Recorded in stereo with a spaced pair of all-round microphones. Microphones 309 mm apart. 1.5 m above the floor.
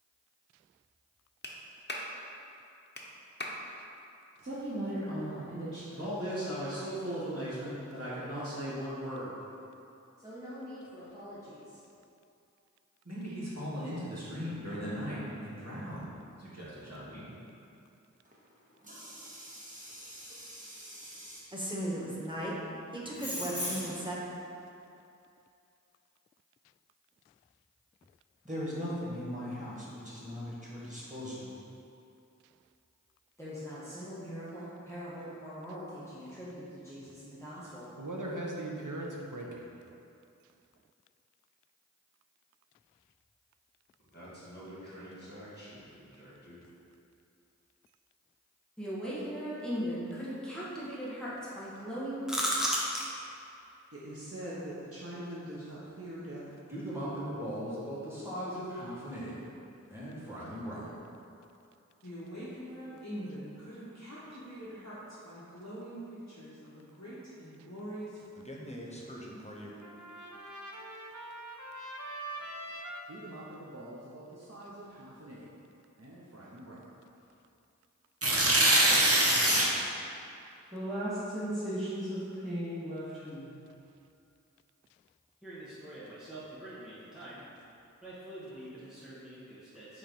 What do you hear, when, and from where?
1.4 s a clap: 35° left (ahead or behind), 0.6 m
4.4 s a woman speaking: 40° right (ahead or behind), 1.2 m
5.9 s a man speaking: 45° right (ahead or behind), 1.1 m
10.2 s a woman speaking: 10° right (ahead or behind), 1.3 m
13.1 s a man speaking: 55° right (ahead or behind), 1.7 m
18.2 s a running tap: 25° right (ahead or behind), 1.0 m
21.5 s a woman speaking: 15° right (ahead or behind), 1.0 m
23.1 s keys jangling: 35° left (ahead or behind), 1.6 m
28.4 s a man speaking: 25° right (ahead or behind), 1.5 m
33.4 s a woman speaking: 10° left (ahead or behind), 0.9 m
38.0 s a man speaking: 80° right, 0.8 m
44.0 s a man speaking: 30° left (ahead or behind), 2 m
48.8 s a woman speaking: centre (ahead or behind), 1.3 m
52.3 s chewing: centre (ahead or behind), 0.8 m
53.9 s a woman speaking: 50° right (ahead or behind), 0.8 m
56.7 s a man speaking: 10° right (ahead or behind), 1.7 m
62.0 s a woman speaking: 60° left (ahead or behind), 1.3 m
68.3 s a man speaking: 20° left (ahead or behind), 0.8 m
69.8 s a trumpet: 70° right (ahead or behind), 0.6 m
73.1 s a man speaking: 55° right (ahead or behind), 0.7 m
78.2 s tearing paper: 50° right (ahead or behind), 0.7 m
80.7 s a woman speaking: 15° right (ahead or behind), 1.4 m
85.4 s a man speaking: centre (ahead or behind), 1.2 m